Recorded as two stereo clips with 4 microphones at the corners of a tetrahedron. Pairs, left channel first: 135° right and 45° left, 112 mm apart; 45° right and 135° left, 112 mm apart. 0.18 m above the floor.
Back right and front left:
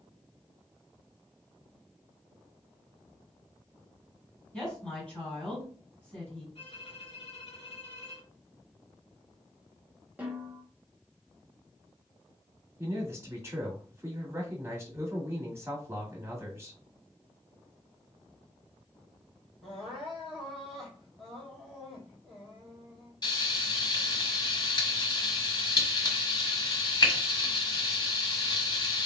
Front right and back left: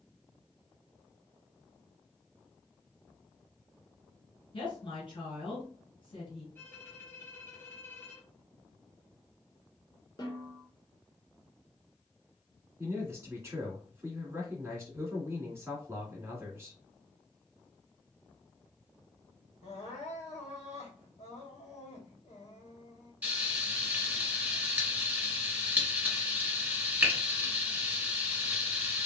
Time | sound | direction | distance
4.5 | a woman speaking | 55° right | 2.0 m
6.5 | a violin | 110° right | 1.7 m
10.2 | a snare drum | 25° right | 0.9 m
12.8 | a man speaking | 90° left | 1.5 m
19.6 | crying | 45° right | 1.3 m
23.2 | frying | 155° right | 1.2 m